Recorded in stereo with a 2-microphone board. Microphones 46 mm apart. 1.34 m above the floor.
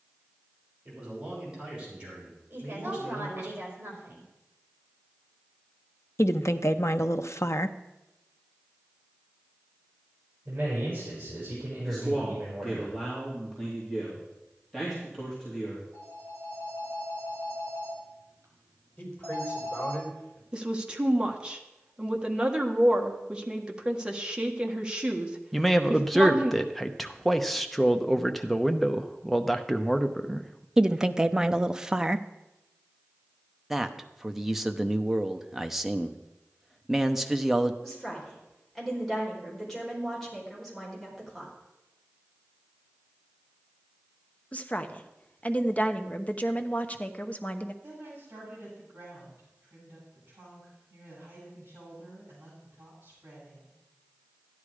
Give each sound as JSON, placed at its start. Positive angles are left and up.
{"t": 0.8, "sound": "a man speaking", "side_deg": -20, "distance_m": 6.0}
{"t": 2.5, "sound": "a woman speaking", "side_deg": -45, "distance_m": 4.5}
{"t": 6.2, "sound": "a woman speaking", "side_deg": 80, "distance_m": 0.7}
{"t": 10.4, "sound": "a man speaking", "side_deg": -40, "distance_m": 6.0}
{"t": 11.8, "sound": "a man speaking", "side_deg": 5, "distance_m": 3.0}
{"t": 15.9, "sound": "a phone ringing", "side_deg": -60, "distance_m": 4.5}
{"t": 19.0, "sound": "a man speaking", "side_deg": 45, "distance_m": 4.0}
{"t": 20.5, "sound": "a woman speaking", "side_deg": -20, "distance_m": 1.5}
{"t": 25.5, "sound": "a man speaking", "side_deg": 5, "distance_m": 0.7}
{"t": 30.8, "sound": "a woman speaking", "side_deg": -15, "distance_m": 0.6}
{"t": 33.7, "sound": "a man speaking", "side_deg": -5, "distance_m": 0.8}
{"t": 37.8, "sound": "a woman speaking", "side_deg": 5, "distance_m": 4.5}
{"t": 44.5, "sound": "a woman speaking", "side_deg": 30, "distance_m": 1.0}
{"t": 47.8, "sound": "a woman speaking", "side_deg": -50, "distance_m": 8.0}